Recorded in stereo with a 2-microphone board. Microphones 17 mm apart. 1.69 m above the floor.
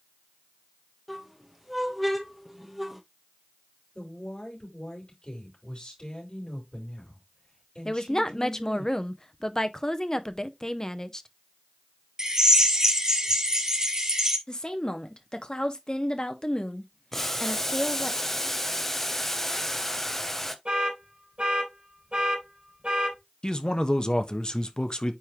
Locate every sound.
1.1 s a squeak: 5° right (ahead or behind), 1.1 m
4.0 s a woman speaking: 65° left (ahead or behind), 4.5 m
7.8 s a woman speaking: 30° left (ahead or behind), 0.7 m
12.2 s a drill: 40° right (ahead or behind), 1.7 m
14.5 s a woman speaking: 50° left (ahead or behind), 1.4 m
17.1 s boiling: 20° left (ahead or behind), 0.9 m
20.6 s an alarm: 75° right (ahead or behind), 3.5 m
23.4 s a man speaking: 50° left (ahead or behind), 1.0 m